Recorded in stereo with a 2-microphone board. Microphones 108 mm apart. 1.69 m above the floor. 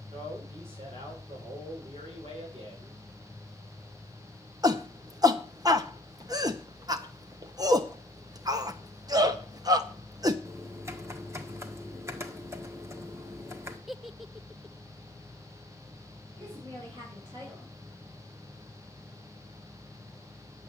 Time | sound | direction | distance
0.1 | a man speaking | 65° right (ahead or behind) | 7.5 m
4.6 | a shout | 35° right (ahead or behind) | 1.3 m
10.4 | typing on a keyboard | 25° right (ahead or behind) | 1.6 m
13.9 | a giggle | centre (ahead or behind) | 0.5 m
16.4 | a woman speaking | 45° right (ahead or behind) | 7 m